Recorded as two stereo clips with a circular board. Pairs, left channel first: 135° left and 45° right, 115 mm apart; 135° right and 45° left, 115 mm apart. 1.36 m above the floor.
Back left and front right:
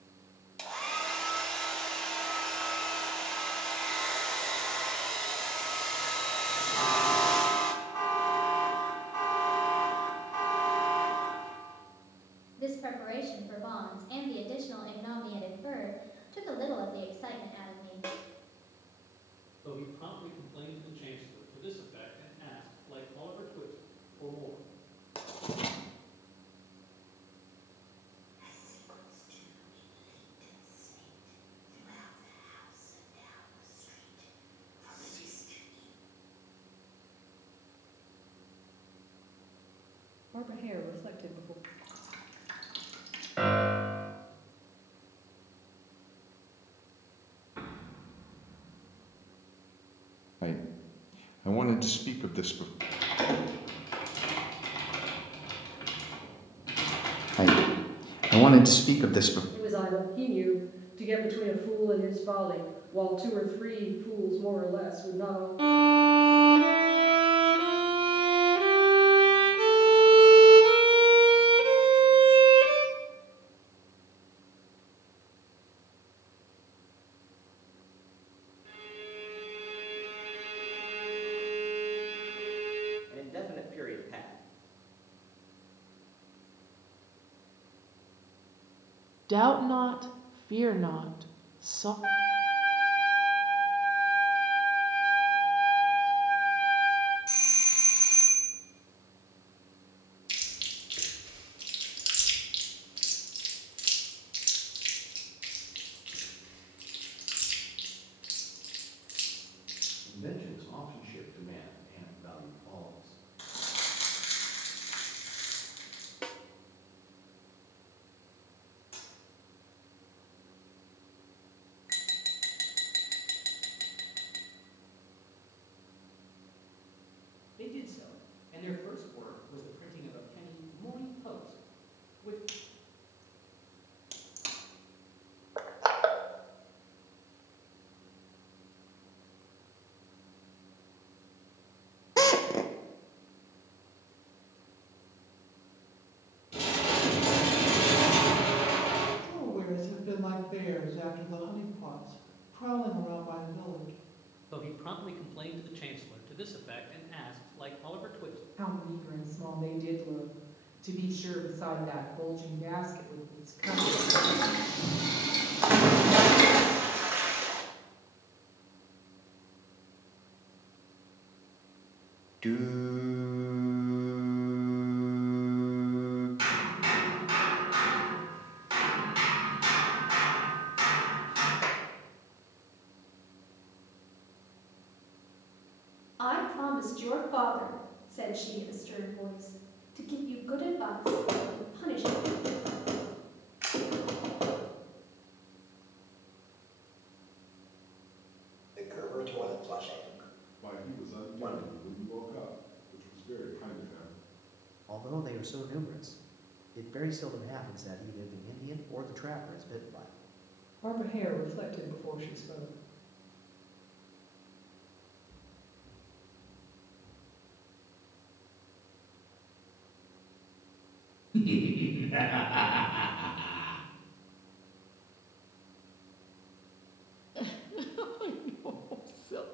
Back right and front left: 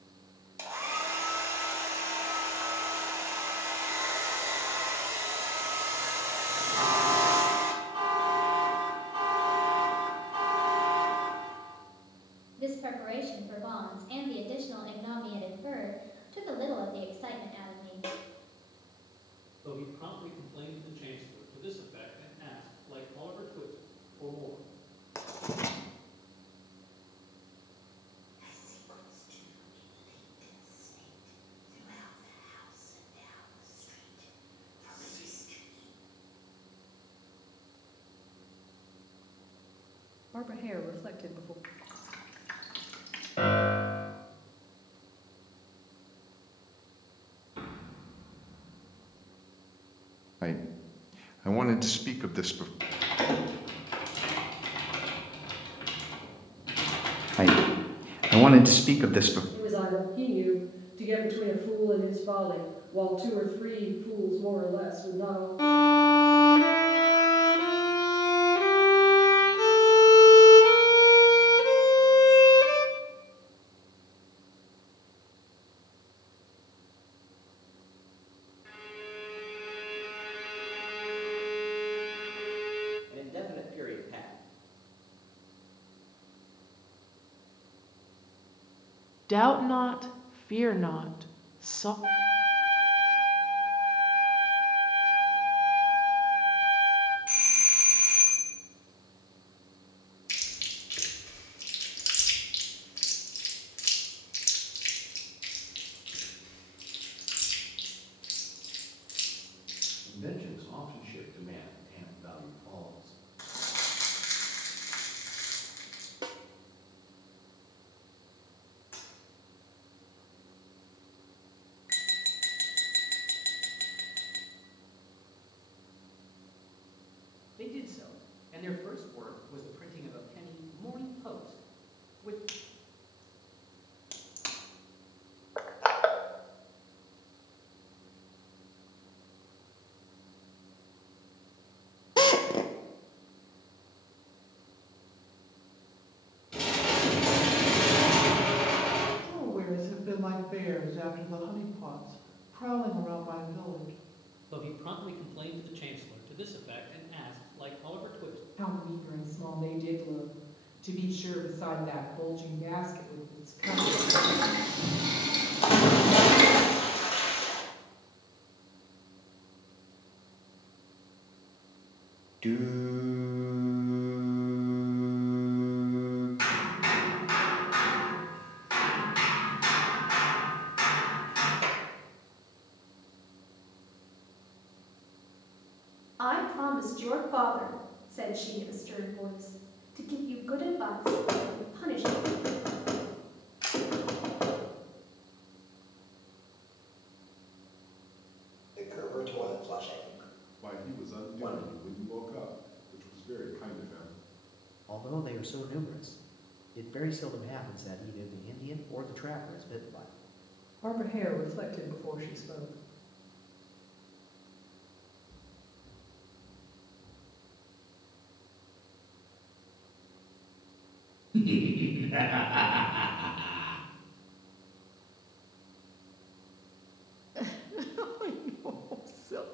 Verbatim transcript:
This preparation for bonds and the additional ignominy it inferred took a little of the excitement out of me. So he promptly complained to the chancellor to this effect and asked, like Oliver Twist, for more. A sequence to be believed in the state throughout the house and down the street from east to east. Barbara Hare reflected before. I, I wanted to speak of this before. I, I wanted to speak of this before. He was idle. He knew to get between a fool and his folly, while two or three fools more or less would not all. Doubt not, fear not, so. Inventions often shape demand and value falls. They did so, and their first work was the printing of a penny Morning Post, with Delawares have been like bears after the honeypots, prowling around my village. So he promptly complained to the chancellor to this effect and asked, like Oliver Twist, how meager and small they did look, to be sure, beside that bulging basket with its cover. Do. I promised your father, said she in a stern voice, to give you good advice and punish you. The Gerber toilet flushing. Why, he was unyielding when you woke up, which was very kind of him. Although they are so numerous, it very seldom happens that either the Indian or the trapper is bitten by them. Barbara Hare reflected before she spoke.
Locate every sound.
0.6 s a hair dryer: 60° left, 0.9 m
6.7 s a buzzer: 80° left, 4 m
12.6 s a woman speaking: 80° left, 1.9 m
18.0 s a snare drum: 155° right, 1.3 m
19.6 s a man speaking: 100° left, 4 m
25.1 s writing: 160° left, 0.7 m
28.4 s whispering: 130° right, 1.9 m
34.9 s whispering: 165° right, 2.5 m
40.3 s a woman speaking: 40° right, 1.0 m
41.6 s dripping: 60° right, 1.0 m
43.4 s a piano: 135° right, 1.6 m
47.6 s an explosion: 25° left, 1.4 m
50.4 s a man speaking: 135° left, 0.6 m
52.8 s typing on a keyboard: 175° right, 1.4 m
57.4 s a man speaking: 115° left, 0.6 m
59.5 s a woman speaking: 35° left, 1.3 m
65.6 s a violin: 80° right, 0.7 m
78.7 s a violin: 45° right, 0.6 m
83.1 s a man speaking: 45° left, 1.6 m
89.3 s a woman speaking: 55° right, 0.5 m
92.0 s a trumpet: 55° left, 0.8 m
97.3 s a doorbell: 115° left, 0.8 m
100.3 s chewing: 75° right, 1.2 m
105.4 s chewing: 120° right, 1.9 m
110.0 s a man speaking: 125° left, 2.5 m
113.4 s crumpling: 160° left, 1.4 m
116.2 s a snare drum: 60° left, 0.5 m
118.9 s a dropped coin: 155° left, 3 m
121.9 s tapping: 175° left, 0.8 m
127.6 s a man speaking: 125° left, 1.9 m
132.5 s a crack: 60° right, 1.4 m
135.6 s crushing: 65° right, 0.7 m
142.2 s a drill: 175° right, 0.5 m
146.5 s dishes clattering: 140° left, 3.5 m
149.2 s a woman speaking: 115° left, 1.8 m
154.5 s a man speaking: 55° left, 1.3 m
158.6 s a woman speaking: 110° right, 1.9 m
163.6 s boiling: 85° left, 1.1 m
165.6 s a splash: 115° right, 0.9 m
172.4 s singing: 45° left, 0.9 m
176.4 s hammering: 85° right, 2.5 m
181.6 s a clap: 70° left, 1.1 m
186.2 s a woman speaking: 110° left, 2.5 m
191.1 s knocking: 65° right, 1.5 m
193.6 s a camera shutter: 110° right, 1.2 m
198.8 s a toilet flushing: 125° right, 2 m
200.6 s a man speaking: 135° left, 1.5 m
204.9 s a man speaking: 100° right, 1.1 m
210.8 s a woman speaking: 160° left, 1.5 m
215.3 s footsteps: 90° right, 2 m; by 217.2 s 115° right, 4.5 m
221.3 s laughter: 90° left, 1.4 m
227.3 s a giggle: 100° left, 0.6 m